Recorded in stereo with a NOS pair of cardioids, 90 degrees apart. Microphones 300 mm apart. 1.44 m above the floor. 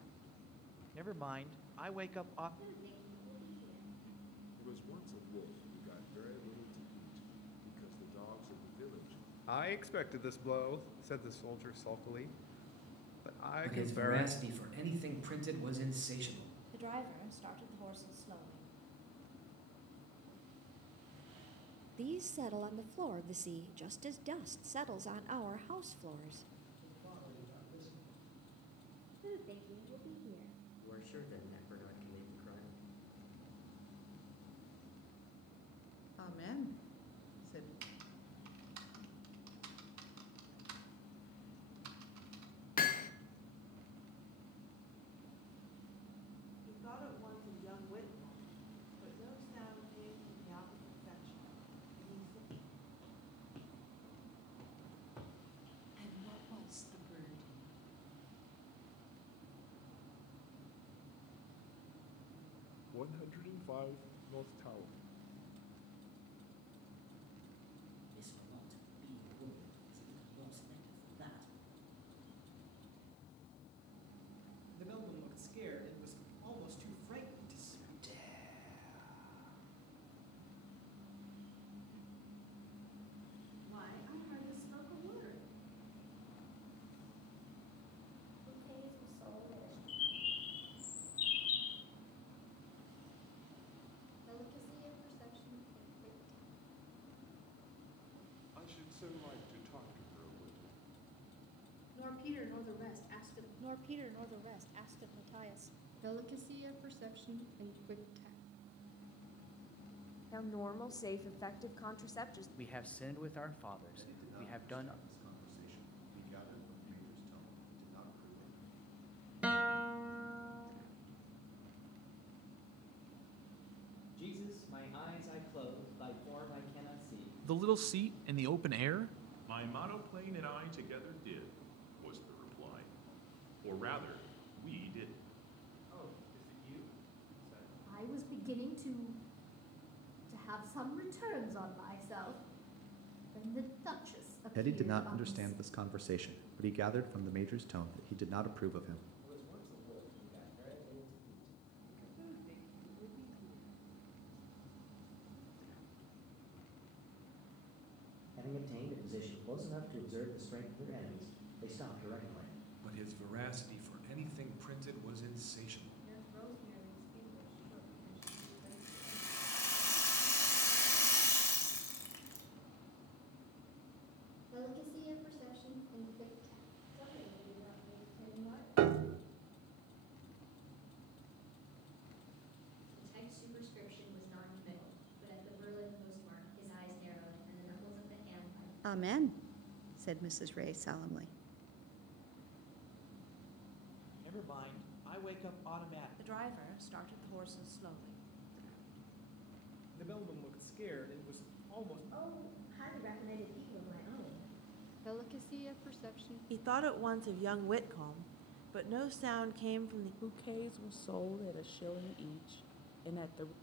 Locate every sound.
0.9 s a man speaking: 5° right, 0.7 m
2.6 s a woman speaking: 35° right, 4 m
4.6 s a man speaking: 45° left, 1.4 m
9.5 s a man speaking: 35° left, 0.8 m
13.6 s a man speaking: 40° right, 2.5 m
16.7 s a woman speaking: 20° right, 2 m
22.0 s a woman speaking: 25° right, 0.7 m
26.8 s a man speaking: 35° right, 7.5 m
29.2 s a woman speaking: 30° right, 1.5 m
30.8 s a man speaking: 55° left, 3 m
36.2 s a woman speaking: 40° left, 1.9 m
37.8 s typing on a keyboard: 70° right, 2.0 m
42.8 s hammering: 30° left, 1.0 m
46.7 s a woman speaking: 5° left, 5.5 m
52.5 s footsteps: straight ahead, 5.5 m
56.0 s a woman speaking: straight ahead, 4 m
62.9 s a man speaking: 70° left, 0.8 m
68.1 s a man speaking: 35° right, 4.5 m
74.7 s a man speaking: 65° right, 3 m
78.0 s whispering: 15° right, 6 m
83.6 s a woman speaking: 60° right, 3.5 m
88.5 s a woman speaking: 10° right, 6 m
89.9 s a bird: 55° left, 1.1 m
94.3 s a woman speaking: straight ahead, 5.5 m
98.5 s a man speaking: 5° right, 3 m
102.0 s a woman speaking: 30° left, 4 m
103.6 s a woman speaking: 20° right, 1.1 m
106.0 s a woman speaking: 35° right, 1.7 m
110.3 s a woman speaking: 10° left, 1.1 m
112.6 s a man speaking: 5° left, 1.0 m
114.0 s a man speaking: 60° right, 3 m
119.4 s a guitar: 5° right, 1.9 m
124.2 s a man speaking: 20° left, 2 m
127.4 s a man speaking: 60° right, 0.6 m
129.5 s a man speaking: 65° right, 1.8 m
135.9 s a man speaking: 5° right, 5 m
137.9 s a woman speaking: 10° right, 2.5 m
144.6 s a man speaking: 60° right, 0.7 m
149.2 s a man speaking: 5° right, 7 m
152.2 s a woman speaking: 25° right, 2.0 m
158.4 s a man speaking: 15° right, 2 m
162.8 s a man speaking: 55° right, 1.9 m
166.0 s a woman speaking: 5° right, 6 m
168.2 s a rattle: 10° left, 3 m
174.5 s a woman speaking: 15° right, 5.5 m
176.9 s a woman speaking: 10° right, 5.5 m
178.8 s a piano: 60° right, 0.8 m
183.0 s a woman speaking: 50° right, 6 m
188.8 s a woman speaking: 40° right, 0.6 m
194.2 s a man speaking: 20° left, 1.9 m
196.2 s a woman speaking: 50° right, 1.5 m
199.9 s a man speaking: 5° left, 2.5 m
202.1 s a woman speaking: 35° right, 2 m
205.0 s a woman speaking: 5° left, 1.0 m
206.5 s a woman speaking: 45° right, 0.7 m
210.2 s a woman speaking: 15° left, 0.7 m